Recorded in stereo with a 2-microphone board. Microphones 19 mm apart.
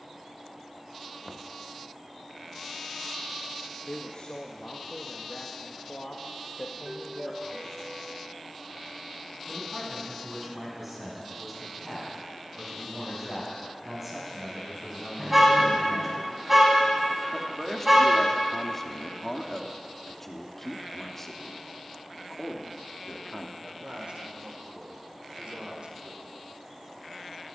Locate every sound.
1.2 s knocking: 15° right (ahead or behind), 0.8 m
3.9 s a man speaking: 65° left (ahead or behind), 1.6 m
6.8 s a doorbell: 35° right (ahead or behind), 1.6 m
9.5 s a man speaking: 5° right (ahead or behind), 8 m
15.2 s a car horn: 10° right (ahead or behind), 3.5 m
17.3 s a man speaking: 15° left (ahead or behind), 2.5 m
23.6 s a man speaking: 65° right (ahead or behind), 4.5 m